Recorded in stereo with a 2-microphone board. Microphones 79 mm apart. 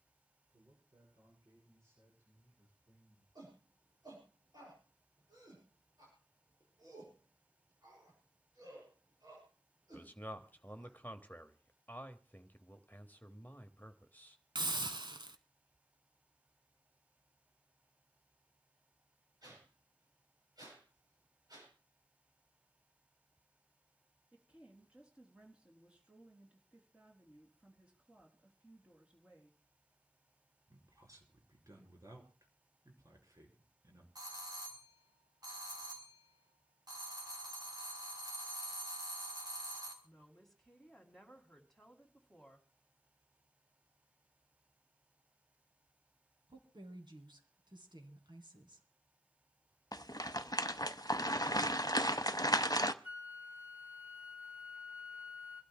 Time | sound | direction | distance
0.5 | a man speaking | 45° right (ahead or behind) | 9 m
3.4 | a shout | 55° right (ahead or behind) | 7.5 m
9.9 | a man speaking | 20° left (ahead or behind) | 1.0 m
14.6 | a hiss | 65° right (ahead or behind) | 0.7 m
19.4 | a whoosh | 50° right (ahead or behind) | 8.5 m
24.3 | a woman speaking | 15° right (ahead or behind) | 4 m
30.7 | a man speaking | 45° right (ahead or behind) | 5 m
34.1 | a doorbell | 55° right (ahead or behind) | 3 m
40.0 | a woman speaking | 5° left (ahead or behind) | 2.5 m
46.5 | a woman speaking | 70° right (ahead or behind) | 2.5 m
49.9 | a rattle | 50° left (ahead or behind) | 0.6 m
53.0 | a flute | 20° right (ahead or behind) | 1.4 m